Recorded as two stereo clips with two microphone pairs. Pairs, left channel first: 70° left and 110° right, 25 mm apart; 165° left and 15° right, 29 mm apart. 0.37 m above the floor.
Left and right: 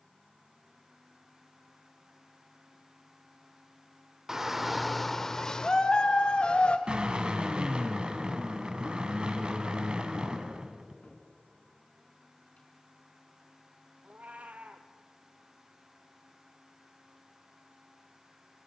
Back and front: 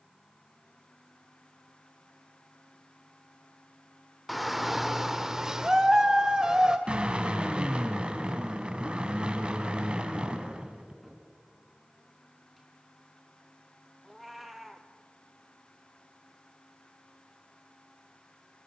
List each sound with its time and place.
4.3 s a shout: 100° right, 0.8 m; by 6.8 s 45° left, 1.3 m
6.9 s a drill: 65° right, 2 m
11.0 s a cupboard door: 80° left, 4.5 m
14.0 s a cat meowing: 100° right, 1.5 m